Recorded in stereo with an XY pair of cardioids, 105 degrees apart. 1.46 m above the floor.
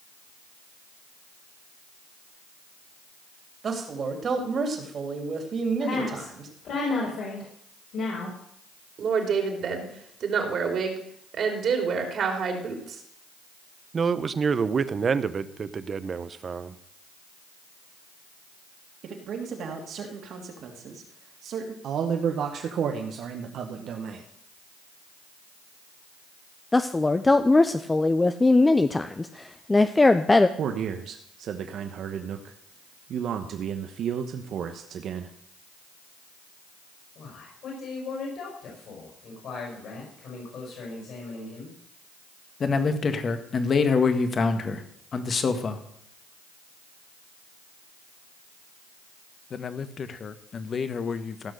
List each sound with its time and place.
3.6 s a man speaking: 45° right, 3 m
5.8 s a woman speaking: 70° left, 4.5 m
9.0 s a woman speaking: 55° right, 3.5 m
13.9 s a man speaking: 40° right, 0.9 m
19.0 s a man speaking: 65° right, 3 m
21.8 s a man speaking: 60° right, 1.4 m
26.7 s a man speaking: 15° left, 0.6 m
30.6 s a man speaking: 65° right, 1.0 m
37.1 s a man speaking: 60° left, 6 m
42.6 s a man speaking: 40° left, 1.6 m
49.5 s a man speaking: 45° left, 1.2 m